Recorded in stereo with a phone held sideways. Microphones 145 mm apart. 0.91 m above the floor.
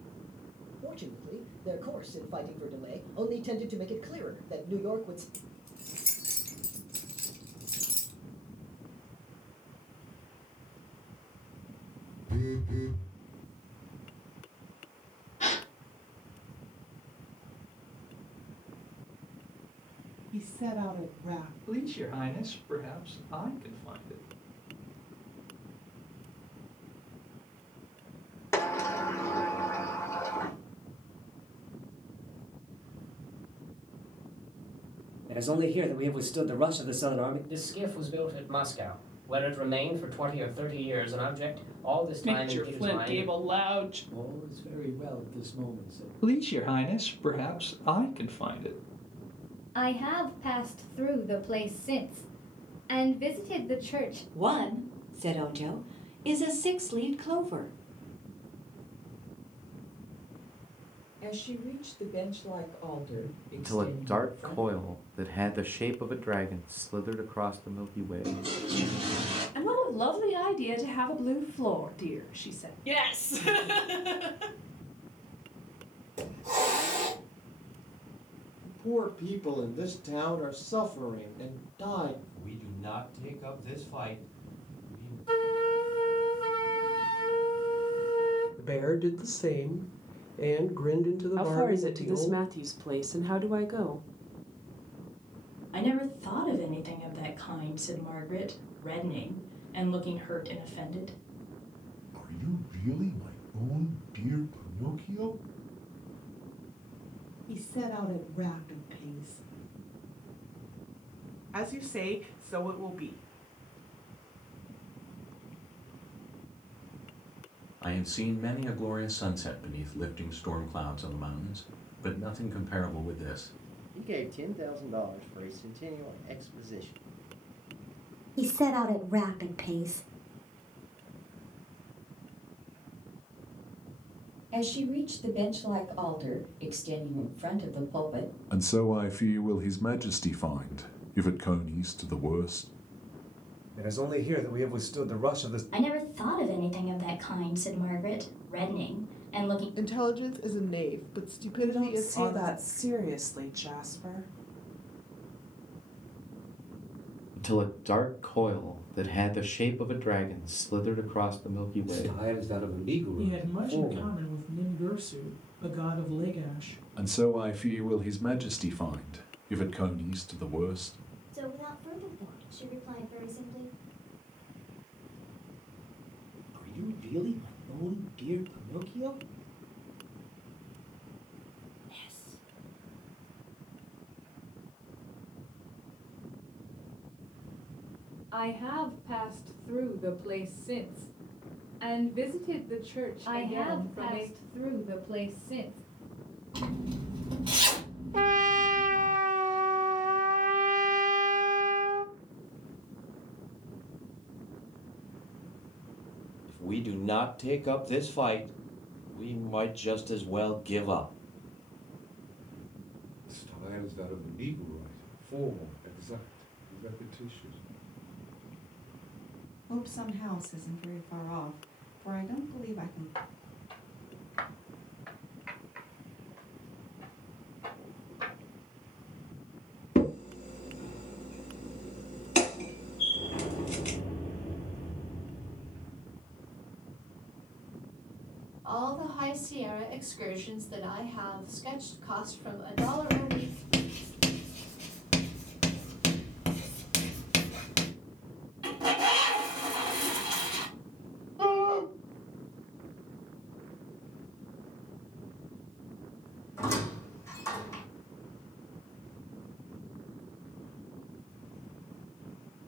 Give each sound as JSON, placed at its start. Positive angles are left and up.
{"t": 0.8, "sound": "a man speaking", "side_deg": -45, "distance_m": 0.7}
{"t": 5.3, "sound": "keys jangling", "side_deg": 65, "distance_m": 1.7}
{"t": 12.3, "sound": "a phone buzzing", "side_deg": -65, "distance_m": 1.1}
{"t": 15.4, "sound": "a gasp", "side_deg": 55, "distance_m": 0.7}
{"t": 20.3, "sound": "a woman speaking", "side_deg": -55, "distance_m": 0.8}
{"t": 21.7, "sound": "a man speaking", "side_deg": 5, "distance_m": 1.6}
{"t": 28.5, "sound": "a sliding door", "side_deg": 20, "distance_m": 0.6}
{"t": 35.3, "sound": "a man speaking", "side_deg": -35, "distance_m": 0.8}
{"t": 37.5, "sound": "a man speaking", "side_deg": -30, "distance_m": 2.0}
{"t": 42.2, "sound": "a woman speaking", "side_deg": -50, "distance_m": 0.8}
{"t": 44.1, "sound": "a man speaking", "side_deg": -40, "distance_m": 1.6}
{"t": 46.2, "sound": "a man speaking", "side_deg": 45, "distance_m": 0.8}
{"t": 49.8, "sound": "a woman speaking", "side_deg": 60, "distance_m": 1.3}
{"t": 54.4, "sound": "a woman speaking", "side_deg": -45, "distance_m": 1.0}
{"t": 61.2, "sound": "a woman speaking", "side_deg": 50, "distance_m": 2.0}
{"t": 63.6, "sound": "a man speaking", "side_deg": -15, "distance_m": 0.5}
{"t": 68.2, "sound": "a toilet flushing", "side_deg": -40, "distance_m": 2.5}
{"t": 69.5, "sound": "a woman speaking", "side_deg": 60, "distance_m": 1.1}
{"t": 72.9, "sound": "laughter", "side_deg": 50, "distance_m": 1.2}
{"t": 76.2, "sound": "a hiss", "side_deg": -60, "distance_m": 1.8}
{"t": 78.6, "sound": "a man speaking", "side_deg": 45, "distance_m": 1.7}
{"t": 82.2, "sound": "a man speaking", "side_deg": 50, "distance_m": 2.5}
{"t": 85.3, "sound": "a flute", "side_deg": 35, "distance_m": 1.2}
{"t": 88.6, "sound": "a woman speaking", "side_deg": 25, "distance_m": 0.8}
{"t": 91.4, "sound": "a woman speaking", "side_deg": -25, "distance_m": 0.6}
{"t": 95.7, "sound": "a woman speaking", "side_deg": 55, "distance_m": 2.5}
{"t": 102.1, "sound": "a man speaking", "side_deg": -30, "distance_m": 0.9}
{"t": 107.5, "sound": "a woman speaking", "side_deg": 55, "distance_m": 1.6}
{"t": 111.5, "sound": "a woman speaking", "side_deg": -10, "distance_m": 1.3}
{"t": 117.8, "sound": "a man speaking", "side_deg": 20, "distance_m": 1.1}
{"t": 124.0, "sound": "a man speaking", "side_deg": -55, "distance_m": 0.8}
{"t": 128.4, "sound": "a woman speaking", "side_deg": -20, "distance_m": 0.7}
{"t": 134.5, "sound": "a woman speaking", "side_deg": -50, "distance_m": 2.0}
{"t": 138.5, "sound": "a man speaking", "side_deg": 20, "distance_m": 0.5}
{"t": 143.8, "sound": "a man speaking", "side_deg": -25, "distance_m": 0.6}
{"t": 145.7, "sound": "a woman speaking", "side_deg": 55, "distance_m": 2.0}
{"t": 149.8, "sound": "a woman speaking", "side_deg": 35, "distance_m": 0.5}
{"t": 151.6, "sound": "a woman speaking", "side_deg": -20, "distance_m": 1.0}
{"t": 157.4, "sound": "a man speaking", "side_deg": 60, "distance_m": 0.8}
{"t": 161.9, "sound": "a man speaking", "side_deg": -45, "distance_m": 1.7}
{"t": 163.2, "sound": "a woman speaking", "side_deg": -35, "distance_m": 2.5}
{"t": 167.0, "sound": "a man speaking", "side_deg": 0, "distance_m": 0.8}
{"t": 171.3, "sound": "a woman speaking", "side_deg": -45, "distance_m": 2.0}
{"t": 176.5, "sound": "a man speaking", "side_deg": -50, "distance_m": 1.1}
{"t": 181.9, "sound": "whispering", "side_deg": 40, "distance_m": 1.0}
{"t": 188.3, "sound": "a woman speaking", "side_deg": -30, "distance_m": 2.0}
{"t": 193.2, "sound": "a woman speaking", "side_deg": -55, "distance_m": 0.8}
{"t": 196.5, "sound": "a zipper", "side_deg": -35, "distance_m": 1.5}
{"t": 198.1, "sound": "a trumpet", "side_deg": -65, "distance_m": 0.5}
{"t": 206.5, "sound": "a man speaking", "side_deg": 50, "distance_m": 0.8}
{"t": 213.3, "sound": "a man speaking", "side_deg": -65, "distance_m": 1.3}
{"t": 219.7, "sound": "a woman speaking", "side_deg": 80, "distance_m": 1.7}
{"t": 223.2, "sound": "footsteps", "side_deg": 40, "distance_m": 1.2}
{"t": 229.9, "sound": "a crack", "side_deg": 55, "distance_m": 1.3}
{"t": 233.1, "sound": "an explosion", "side_deg": 65, "distance_m": 1.9}
{"t": 238.6, "sound": "a woman speaking", "side_deg": -35, "distance_m": 2.5}
{"t": 242.8, "sound": "writing", "side_deg": 55, "distance_m": 1.0}
{"t": 248.6, "sound": "a bird", "side_deg": -30, "distance_m": 1.9}
{"t": 251.4, "sound": "a shout", "side_deg": -35, "distance_m": 2.5}
{"t": 256.6, "sound": "a squeak", "side_deg": 20, "distance_m": 1.4}